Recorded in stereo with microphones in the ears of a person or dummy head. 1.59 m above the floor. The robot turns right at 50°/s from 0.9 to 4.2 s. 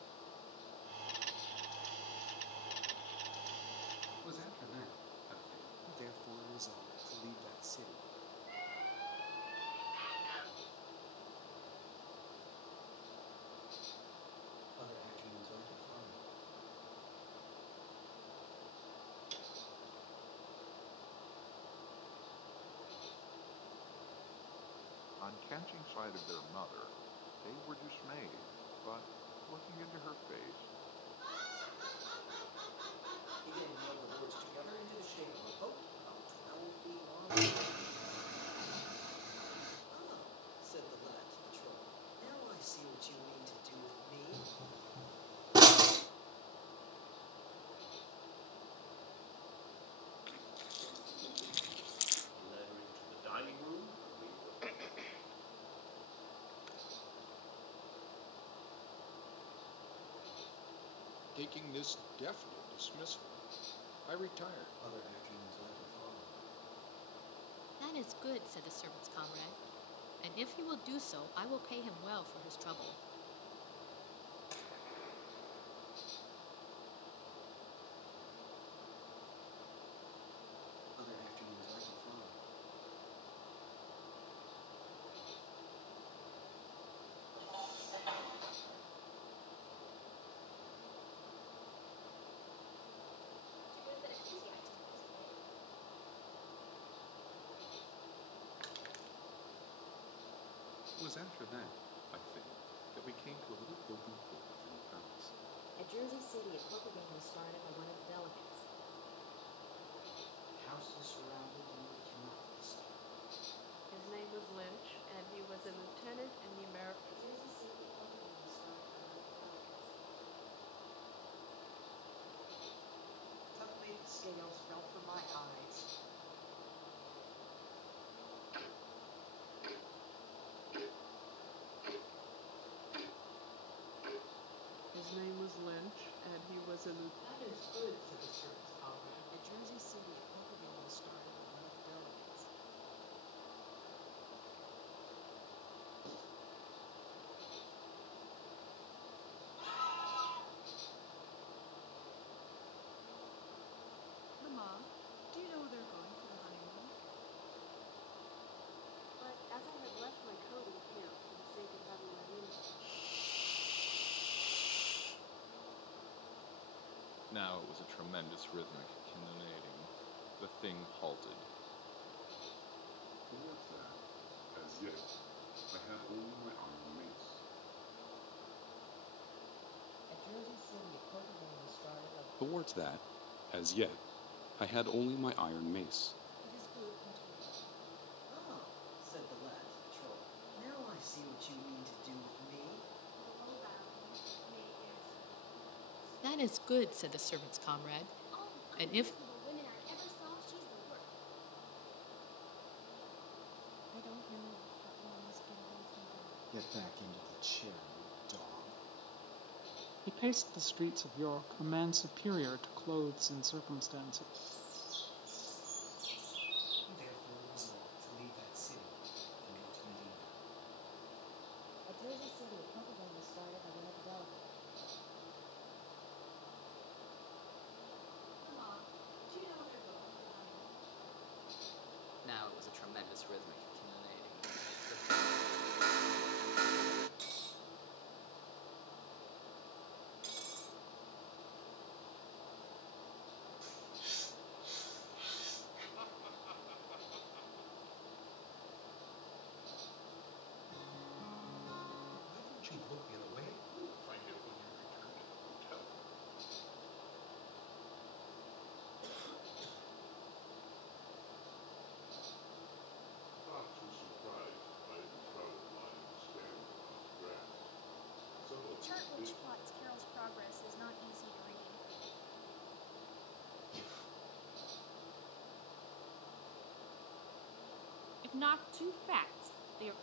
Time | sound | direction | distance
4.1 | a man speaking | 10° right (ahead or behind) | 10 m
5.9 | a man speaking | 20° right (ahead or behind) | 1.1 m
8.5 | a scream | 55° right (ahead or behind) | 5.5 m
14.8 | a man speaking | 30° right (ahead or behind) | 8 m
19.3 | a piano | 35° right (ahead or behind) | 1.0 m
25.2 | a man speaking | 15° left (ahead or behind) | 0.6 m
31.2 | laughter | 65° right (ahead or behind) | 6.5 m
33.5 | a man speaking | 75° right (ahead or behind) | 5 m
37.3 | a drill | 65° right (ahead or behind) | 6 m
39.9 | a man speaking | 55° left (ahead or behind) | 4.5 m
44.3 | a pop | 25° right (ahead or behind) | 2 m
50.3 | crushing | 25° left (ahead or behind) | 5 m
52.3 | a man speaking | 80° right | 4 m
54.6 | throat clearing | centre (ahead or behind) | 1.0 m
61.4 | a man speaking | 30° left (ahead or behind) | 1.2 m
64.8 | a man speaking | 20° right (ahead or behind) | 8.5 m
67.8 | a woman speaking | 65° left (ahead or behind) | 0.9 m
74.5 | a gunshot | 15° left (ahead or behind) | 4.5 m
81.0 | a man speaking | 70° right (ahead or behind) | 3.5 m
87.3 | dishes clattering | 20° right (ahead or behind) | 1.0 m
93.7 | a woman speaking | 15° left (ahead or behind) | 7.5 m
98.6 | crushing | 40° right (ahead or behind) | 0.7 m
100.9 | a man speaking | centre (ahead or behind) | 1.9 m
105.8 | a woman speaking | 45° left (ahead or behind) | 1.3 m
110.5 | a man speaking | 5° left (ahead or behind) | 6 m
113.9 | a woman speaking | centre (ahead or behind) | 0.6 m
117.0 | a woman speaking | 75° right (ahead or behind) | 8.5 m
123.5 | a woman speaking | 70° right (ahead or behind) | 5 m
128.5 | ticking | 50° right (ahead or behind) | 4 m
134.9 | a woman speaking | 70° right (ahead or behind) | 0.7 m
137.2 | a woman speaking | 5° left (ahead or behind) | 6 m
139.3 | a woman speaking | 70° right (ahead or behind) | 1.6 m
146.1 | writing | 50° right (ahead or behind) | 7 m
149.6 | a scream | 35° left (ahead or behind) | 4 m
154.4 | a woman speaking | 85° left | 1.5 m
159.2 | a woman speaking | 20° left (ahead or behind) | 1.4 m
162.8 | a hiss | 30° left (ahead or behind) | 1.3 m
167.3 | a man speaking | 30° left (ahead or behind) | 0.6 m
173.3 | a man speaking | 55° right (ahead or behind) | 4 m
180.1 | a woman speaking | 25° left (ahead or behind) | 1.4 m
182.4 | a man speaking | 35° left (ahead or behind) | 0.6 m
186.4 | a woman speaking | 55° right (ahead or behind) | 2.5 m
188.3 | a man speaking | 5° right (ahead or behind) | 10 m
193.2 | a woman speaking | 60° right (ahead or behind) | 4 m
196.2 | a woman speaking | 45° left (ahead or behind) | 0.6 m
198.1 | a woman speaking | 30° left (ahead or behind) | 2.5 m
203.9 | a woman speaking | 20° right (ahead or behind) | 1.7 m
206.5 | a man speaking | 20° right (ahead or behind) | 1.3 m
210.1 | a woman speaking | 25° right (ahead or behind) | 0.6 m
214.3 | a bird | 75° right (ahead or behind) | 5.5 m
216.9 | a man speaking | 45° right (ahead or behind) | 9.5 m
221.9 | a woman speaking | 20° right (ahead or behind) | 1.8 m
228.4 | a woman speaking | 30° right (ahead or behind) | 7.5 m
232.2 | a man speaking | 80° left | 1.6 m
234.4 | a chime | 55° right (ahead or behind) | 0.5 m
237.2 | cutlery clinking | 50° right (ahead or behind) | 1.5 m
243.6 | a bird | 30° right (ahead or behind) | 9.5 m
245.9 | laughter | 45° left (ahead or behind) | 7 m
250.7 | a guitar | 20° right (ahead or behind) | 9 m
252.3 | a man speaking | 55° left (ahead or behind) | 6 m
253.7 | a man speaking | 20° left (ahead or behind) | 6 m
259.0 | a cough | 60° right (ahead or behind) | 5.5 m
263.3 | a man speaking | 15° left (ahead or behind) | 5 m
268.7 | a woman speaking | 70° left (ahead or behind) | 1.8 m
273.7 | breathing | 5° right (ahead or behind) | 7.5 m
278.2 | a woman speaking | 35° right (ahead or behind) | 0.6 m